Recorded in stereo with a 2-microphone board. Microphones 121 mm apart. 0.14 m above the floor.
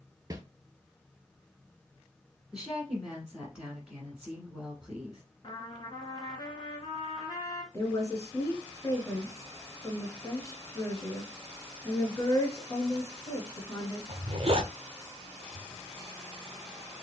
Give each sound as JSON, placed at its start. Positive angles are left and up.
{"t": 0.3, "sound": "a whoosh", "side_deg": -30, "distance_m": 0.6}
{"t": 2.5, "sound": "a woman speaking", "side_deg": -5, "distance_m": 1.3}
{"t": 5.4, "sound": "a trumpet", "side_deg": 45, "distance_m": 1.1}
{"t": 7.7, "sound": "a woman speaking", "side_deg": 25, "distance_m": 1.9}
{"t": 14.1, "sound": "a zipper", "side_deg": -55, "distance_m": 0.6}